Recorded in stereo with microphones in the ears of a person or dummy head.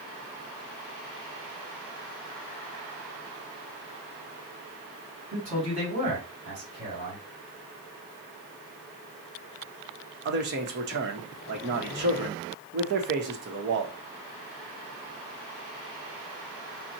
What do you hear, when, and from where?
5.3 s a man speaking: 35° right (ahead or behind), 3 m
10.2 s a man speaking: 55° right (ahead or behind), 1.0 m